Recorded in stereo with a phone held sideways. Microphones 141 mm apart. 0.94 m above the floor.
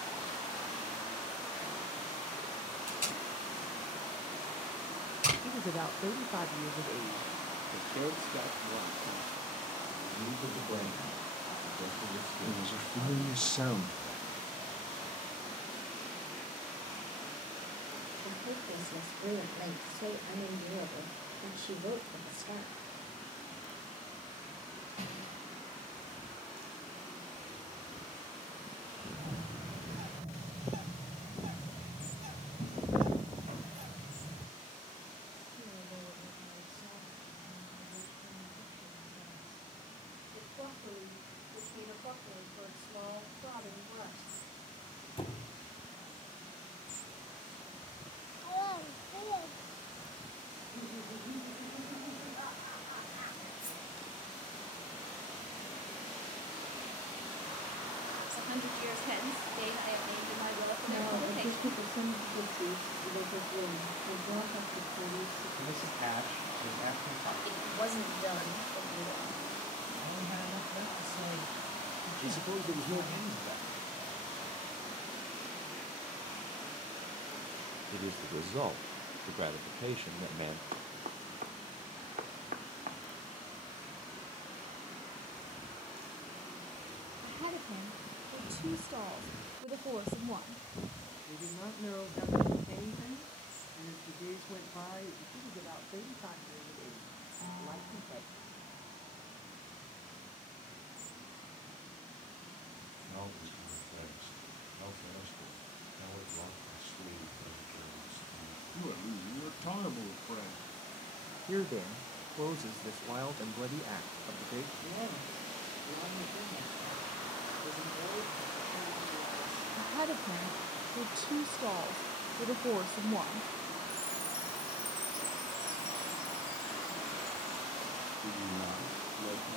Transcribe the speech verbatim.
He was about thirty-five years of age. They carried Scott's blood to the the brain. There was a familiar sound. The hopelessness grew at length so unendurable that she wrote from the start. Hundred years hence, Dave, I have named in my will for their own location. No, just some places they just room. They brought up the police. This is Ash. This is Ashton Park. It wasn't done for you. I only had enough left to say. I suppose there was no end to that. It is the result, the gratification that man. Ahead of him. Two stalls with a horse in one. They did not know that was anything, and as the days went by, he was about thirty-five years of age, light and heavy. Now it was more fast. How faster? Now it rocked and swayed by the careless speed. Well, you're a terrible friend. Here then closes this wild and bloody act of the great Ahead of him were two stalls with a horse in one. Did you not let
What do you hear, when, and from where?
2.9 s tape being pulled: 80° right, 7 m
5.4 s a woman speaking: 5° right (ahead or behind), 0.7 m
7.7 s a man speaking: 65° right (ahead or behind), 1.3 m
10.1 s a man speaking: 35° right (ahead or behind), 4.5 m
12.4 s a man speaking: 5° left (ahead or behind), 1.4 m
18.2 s a woman speaking: 85° right, 3 m
24.9 s a door slam: 50° right (ahead or behind), 5.5 m
29.2 s a bird: 50° right (ahead or behind), 5 m
35.5 s a woman speaking: 30° right (ahead or behind), 3 m
40.3 s a woman speaking: 50° right (ahead or behind), 4 m
45.2 s a squeak: 35° left (ahead or behind), 1.1 m
48.4 s a child speaking: 35° left (ahead or behind), 0.9 m
50.6 s laughter: 65° right (ahead or behind), 4 m
53.6 s cutlery clinking: 60° right (ahead or behind), 6.5 m
58.2 s a woman speaking: 70° right (ahead or behind), 1.7 m
60.9 s a woman speaking: 55° right (ahead or behind), 2.5 m
65.6 s a man speaking: 65° right (ahead or behind), 4.5 m
67.5 s a woman speaking: 20° left (ahead or behind), 3 m
70.0 s a man speaking: 75° right (ahead or behind), 5.5 m
72.2 s a man speaking: 30° right (ahead or behind), 1.8 m
77.9 s a man speaking: 45° right (ahead or behind), 0.7 m
80.7 s knocking: 75° right (ahead or behind), 1.8 m
87.2 s a woman speaking: 45° right (ahead or behind), 1.1 m
91.3 s a woman speaking: 10° left (ahead or behind), 2 m
95.3 s a woman speaking: 5° right (ahead or behind), 1.7 m
97.4 s a piano: 65° right (ahead or behind), 4 m
103.1 s a man speaking: 60° right (ahead or behind), 5.5 m
108.7 s a man speaking: 45° left (ahead or behind), 1.7 m
111.5 s a man speaking: 25° right (ahead or behind), 1.0 m
114.8 s a man speaking: 70° right (ahead or behind), 3 m
119.8 s a woman speaking: 30° right (ahead or behind), 0.7 m
123.9 s a chime: 20° left (ahead or behind), 3.5 m
128.2 s a man speaking: 55° right (ahead or behind), 1.9 m